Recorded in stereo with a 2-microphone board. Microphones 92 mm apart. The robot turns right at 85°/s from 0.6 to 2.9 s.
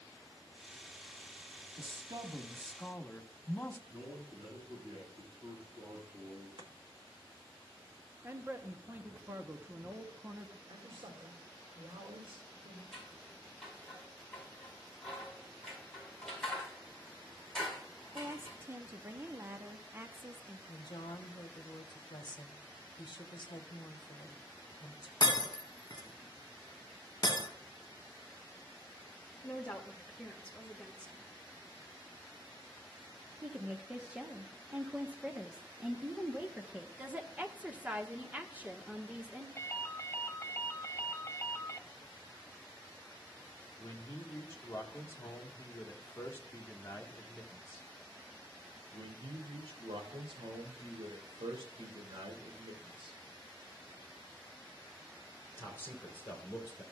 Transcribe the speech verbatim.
The stubborn scholar must... No one can ever forget the first dark voice. And Breton pointed Fargo to an old corner after supper. The owls... They asked him to bring a ladder, axes, and when John heard the words of blessing, he shook his head mournfully and turned. No doubt what appearance was against him. He could make fish jelly, and quince fritters, and even wafer cake. Does it exercise any action on these infants? When he reached Rockland's home, he would at first be denied admittance. When he reached Rockland's home, he would at first be denied admittance. Top secret stuff looks bad.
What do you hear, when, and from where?
1.8 s a man speaking: 75° right, 1.1 m; by 3.8 s 20° left, 1.1 m
3.9 s a man speaking: 10° right (ahead or behind), 6 m
6.6 s chopping: 70° right (ahead or behind), 1.5 m
8.2 s a man speaking: 25° right (ahead or behind), 0.8 m
10.7 s a man speaking: 70° right (ahead or behind), 2 m
12.9 s scissors: 10° left (ahead or behind), 4.5 m
18.1 s a woman speaking: 25° right (ahead or behind), 0.7 m
20.7 s a woman speaking: 55° left (ahead or behind), 1.3 m
25.2 s breaking glass: 45° left (ahead or behind), 1.9 m
29.4 s a woman speaking: 10° left (ahead or behind), 1.8 m
33.4 s a woman speaking: 15° right (ahead or behind), 1.0 m
37.0 s a woman speaking: 15° right (ahead or behind), 1.3 m
39.6 s a ringtone: 25° left (ahead or behind), 0.5 m
43.8 s a man speaking: 30° left (ahead or behind), 1.7 m
48.9 s a man speaking: 80° right, 2 m
55.6 s a man speaking: 25° left (ahead or behind), 3 m